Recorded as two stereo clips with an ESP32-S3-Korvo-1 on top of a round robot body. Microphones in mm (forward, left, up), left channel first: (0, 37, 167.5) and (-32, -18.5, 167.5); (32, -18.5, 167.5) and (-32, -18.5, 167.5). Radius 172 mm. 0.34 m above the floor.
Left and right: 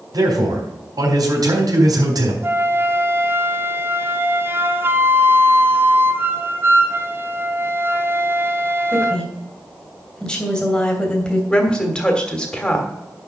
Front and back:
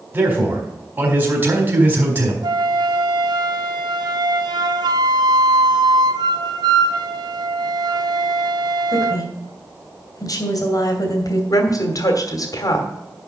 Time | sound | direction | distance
0.1 | a man speaking | 125° right | 4 m
2.4 | a flute | straight behind | 0.9 m
8.9 | a woman speaking | 15° right | 2.5 m
11.5 | a woman speaking | 15° right | 2.5 m